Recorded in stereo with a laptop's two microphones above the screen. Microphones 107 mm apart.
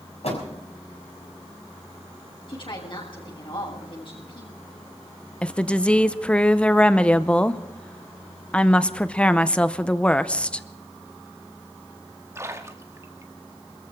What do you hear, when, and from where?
0.2 s a door slam: 75° left (ahead or behind), 6.5 m
2.5 s a woman speaking: 50° left (ahead or behind), 7.5 m
5.4 s a woman speaking: 10° left (ahead or behind), 0.6 m
12.3 s a splash: 25° right (ahead or behind), 1.5 m